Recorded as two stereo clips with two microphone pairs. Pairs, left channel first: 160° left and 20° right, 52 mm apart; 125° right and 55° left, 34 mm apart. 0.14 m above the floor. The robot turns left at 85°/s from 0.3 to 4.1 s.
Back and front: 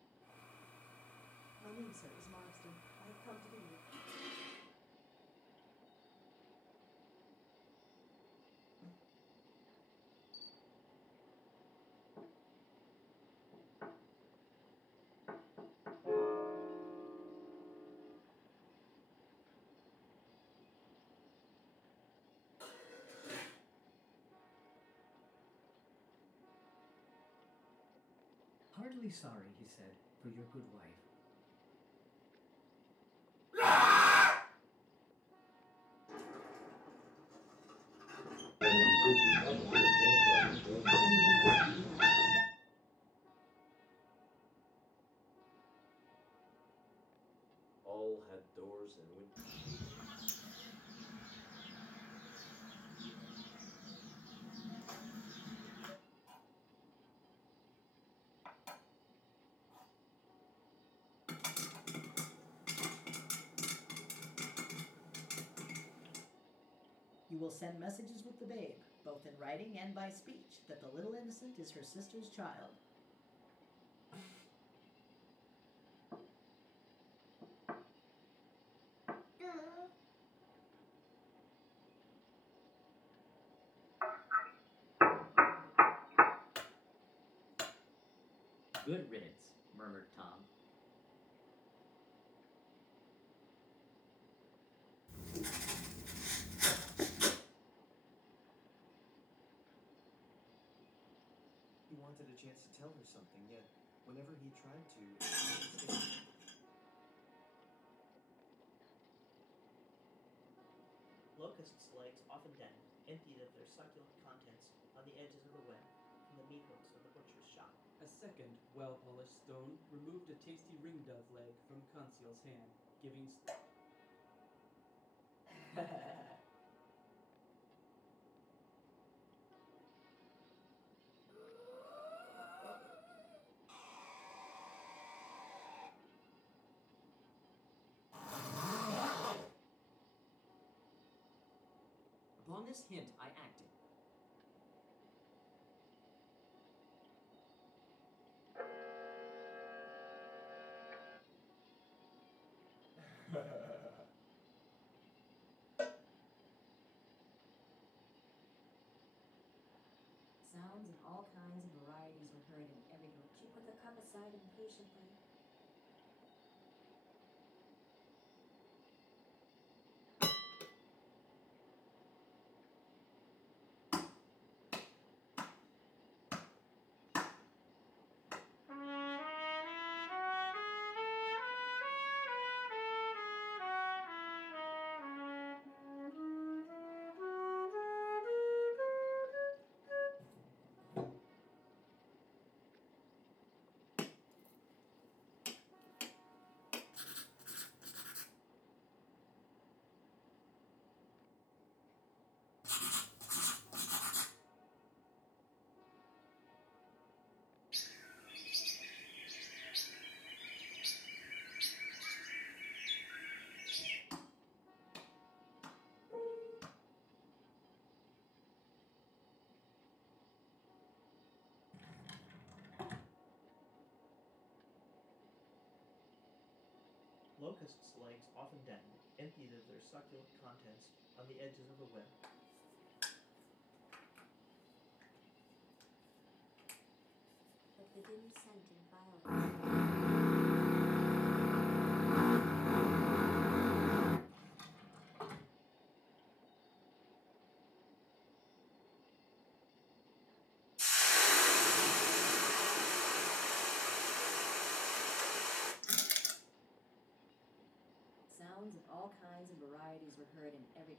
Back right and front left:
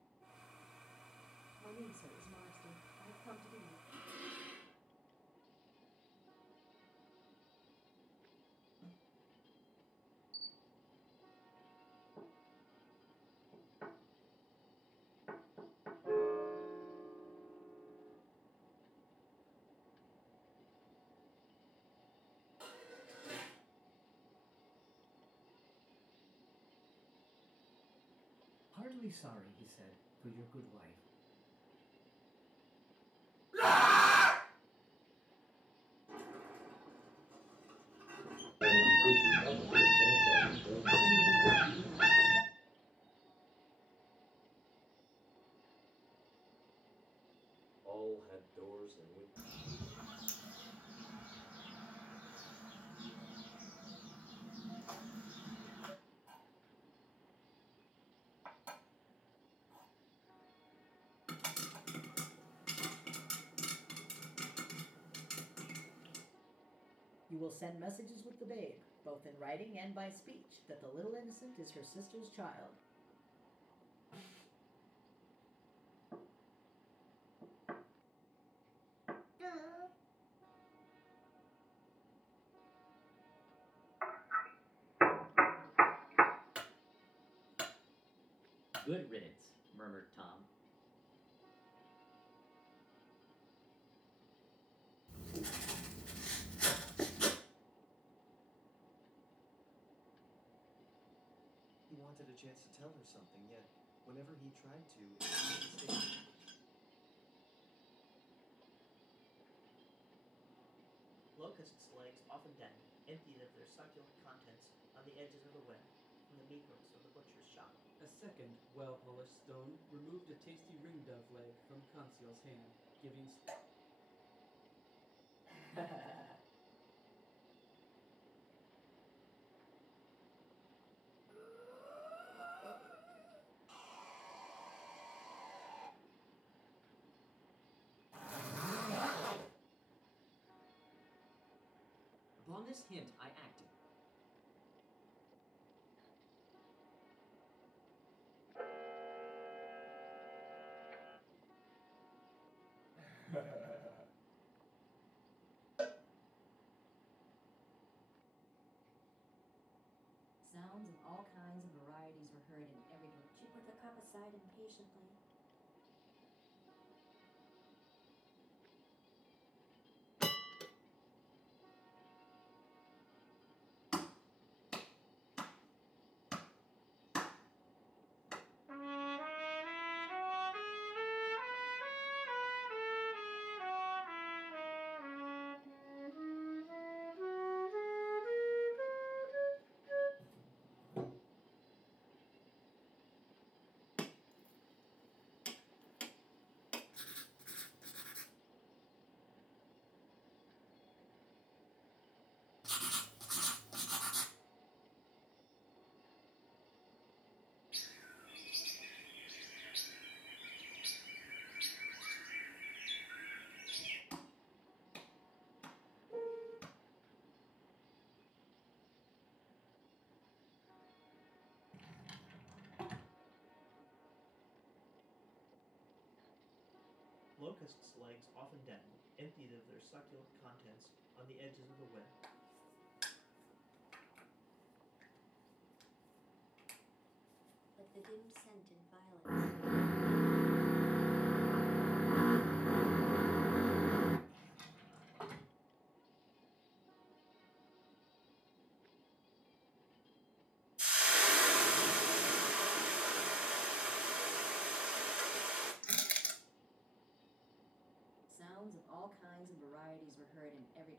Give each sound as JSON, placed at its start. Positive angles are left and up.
{"t": 1.6, "sound": "a woman speaking", "azimuth_deg": -65, "distance_m": 2.0}
{"t": 3.9, "sound": "dishes clattering", "azimuth_deg": 105, "distance_m": 1.9}
{"t": 8.8, "sound": "a snare drum", "azimuth_deg": -10, "distance_m": 1.6}
{"t": 10.3, "sound": "a camera shutter", "azimuth_deg": -155, "distance_m": 0.5}
{"t": 12.2, "sound": "knocking", "azimuth_deg": 145, "distance_m": 1.2}
{"t": 16.0, "sound": "a piano", "azimuth_deg": 90, "distance_m": 2.5}
{"t": 22.6, "sound": "dishes clattering", "azimuth_deg": 110, "distance_m": 1.6}
{"t": 28.7, "sound": "a man speaking", "azimuth_deg": 90, "distance_m": 2.5}
{"t": 33.5, "sound": "a scream", "azimuth_deg": -15, "distance_m": 1.2}
{"t": 36.1, "sound": "a sliding door", "azimuth_deg": 80, "distance_m": 1.1}
{"t": 38.6, "sound": "a scream", "azimuth_deg": 60, "distance_m": 1.1}
{"t": 47.8, "sound": "a man speaking", "azimuth_deg": 90, "distance_m": 1.6}
{"t": 49.4, "sound": "a bird", "azimuth_deg": 100, "distance_m": 1.9}
{"t": 56.3, "sound": "cutlery clinking", "azimuth_deg": 80, "distance_m": 2.5}
{"t": 61.3, "sound": "a pop", "azimuth_deg": -170, "distance_m": 1.4}
{"t": 67.3, "sound": "a man speaking", "azimuth_deg": 70, "distance_m": 1.9}
{"t": 74.1, "sound": "a snare drum", "azimuth_deg": 105, "distance_m": 3.0}
{"t": 76.1, "sound": "knocking", "azimuth_deg": -25, "distance_m": 1.0}
{"t": 79.4, "sound": "a child speaking", "azimuth_deg": 95, "distance_m": 0.8}
{"t": 84.0, "sound": "hammering", "azimuth_deg": -15, "distance_m": 0.6}
{"t": 86.5, "sound": "a clunk", "azimuth_deg": 90, "distance_m": 2.0}
{"t": 88.8, "sound": "a man speaking", "azimuth_deg": -130, "distance_m": 1.0}
{"t": 95.1, "sound": "writing", "azimuth_deg": -115, "distance_m": 1.6}
{"t": 101.9, "sound": "a man speaking", "azimuth_deg": 175, "distance_m": 1.3}
{"t": 105.2, "sound": "a rattle", "azimuth_deg": 120, "distance_m": 0.8}
{"t": 111.4, "sound": "a man speaking", "azimuth_deg": 110, "distance_m": 3.0}
{"t": 118.0, "sound": "a man speaking", "azimuth_deg": 100, "distance_m": 2.0}
{"t": 123.5, "sound": "dripping", "azimuth_deg": 70, "distance_m": 2.0}
{"t": 125.5, "sound": "laughter", "azimuth_deg": 90, "distance_m": 1.6}
{"t": 131.3, "sound": "breathing", "azimuth_deg": 130, "distance_m": 0.8}
{"t": 133.7, "sound": "sawing", "azimuth_deg": 10, "distance_m": 0.9}
{"t": 138.1, "sound": "a zipper", "azimuth_deg": 90, "distance_m": 3.0}
{"t": 142.4, "sound": "a man speaking", "azimuth_deg": 75, "distance_m": 1.0}
{"t": 148.6, "sound": "a camera shutter", "azimuth_deg": 10, "distance_m": 0.7}
{"t": 153.0, "sound": "laughter", "azimuth_deg": 60, "distance_m": 1.5}
{"t": 155.8, "sound": "a cowbell", "azimuth_deg": 110, "distance_m": 1.1}
{"t": 160.4, "sound": "a woman speaking", "azimuth_deg": -165, "distance_m": 1.7}
{"t": 163.3, "sound": "a woman speaking", "azimuth_deg": 105, "distance_m": 3.0}
{"t": 170.2, "sound": "a bell", "azimuth_deg": 165, "distance_m": 0.5}
{"t": 173.9, "sound": "a clap", "azimuth_deg": 170, "distance_m": 1.7}
{"t": 178.7, "sound": "a trumpet", "azimuth_deg": 120, "distance_m": 1.7}
{"t": 185.7, "sound": "a flute", "azimuth_deg": -165, "distance_m": 0.9}
{"t": 190.2, "sound": "a doorbell", "azimuth_deg": 95, "distance_m": 2.5}
{"t": 194.0, "sound": "chopping", "azimuth_deg": -155, "distance_m": 0.6}
{"t": 196.9, "sound": "writing", "azimuth_deg": -80, "distance_m": 0.6}
{"t": 202.6, "sound": "writing", "azimuth_deg": 150, "distance_m": 0.7}
{"t": 207.7, "sound": "a bird", "azimuth_deg": 75, "distance_m": 3.0}
{"t": 214.1, "sound": "a clap", "azimuth_deg": -140, "distance_m": 1.8}
{"t": 216.1, "sound": "a piano", "azimuth_deg": 135, "distance_m": 1.3}
{"t": 221.7, "sound": "a drawer", "azimuth_deg": 10, "distance_m": 0.8}
{"t": 227.4, "sound": "a man speaking", "azimuth_deg": 100, "distance_m": 2.5}
{"t": 232.2, "sound": "a crack", "azimuth_deg": 120, "distance_m": 2.0}
{"t": 237.8, "sound": "a woman speaking", "azimuth_deg": -65, "distance_m": 1.3}
{"t": 239.2, "sound": "a drill", "azimuth_deg": -125, "distance_m": 0.6}
{"t": 244.3, "sound": "a drawer", "azimuth_deg": 105, "distance_m": 2.5}
{"t": 250.8, "sound": "frying", "azimuth_deg": 85, "distance_m": 1.1}
{"t": 255.8, "sound": "crushing", "azimuth_deg": -160, "distance_m": 0.7}
{"t": 258.3, "sound": "a woman speaking", "azimuth_deg": 115, "distance_m": 1.6}